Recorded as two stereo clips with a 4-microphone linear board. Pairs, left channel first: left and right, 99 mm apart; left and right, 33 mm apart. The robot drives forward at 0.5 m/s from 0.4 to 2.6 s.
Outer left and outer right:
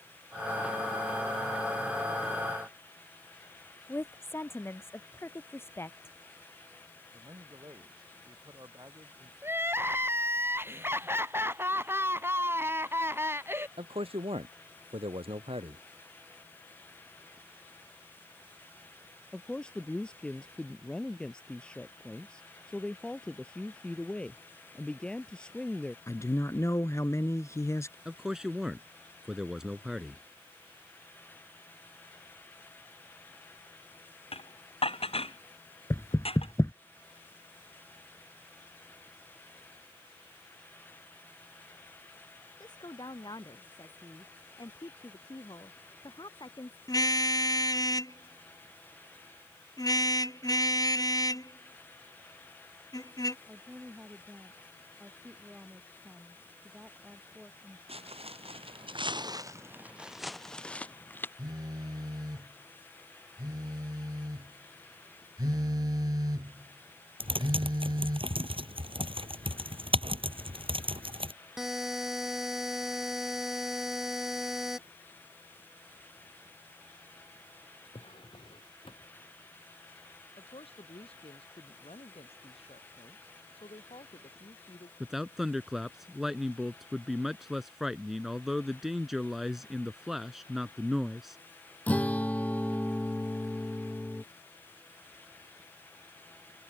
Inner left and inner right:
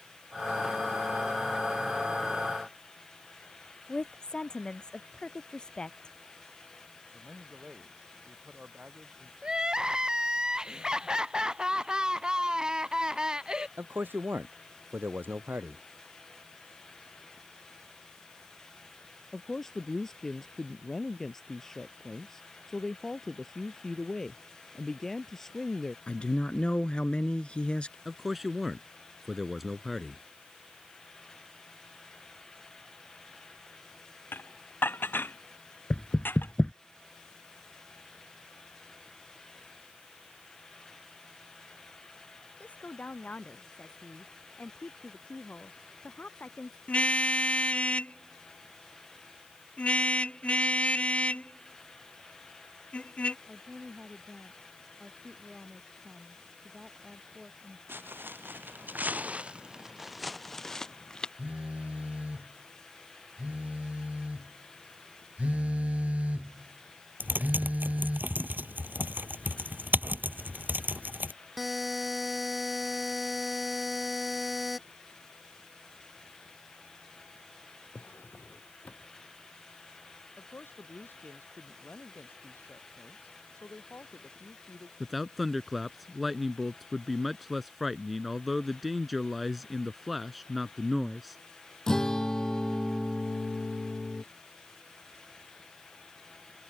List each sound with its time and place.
3.9 s a woman speaking: 25° left (ahead or behind)
7.1 s a man speaking: 40° right (ahead or behind)
9.4 s crying: 25° right (ahead or behind)
13.8 s a man speaking: 75° right (ahead or behind)
19.3 s a woman speaking: 10° left (ahead or behind)
26.1 s a man speaking: 30° left (ahead or behind)
28.1 s a man speaking: 5° right (ahead or behind)
34.3 s dishes clattering: 80° left
35.9 s knocking: 30° left (ahead or behind)
42.6 s a woman speaking: 45° left (ahead or behind)
46.9 s a car horn: 35° left (ahead or behind)
53.5 s a woman speaking: 10° right (ahead or behind)
57.9 s footsteps: 90° right; by 61.3 s 20° left (ahead or behind)
61.4 s a phone buzzing: 45° right (ahead or behind)
67.2 s typing on a keyboard: 65° right (ahead or behind)
71.6 s a buzzer: 5° right (ahead or behind)
77.9 s a drawer: 60° left (ahead or behind)
80.4 s a woman speaking: 80° left
85.0 s a man speaking: centre (ahead or behind)
91.9 s a guitar: 15° left (ahead or behind)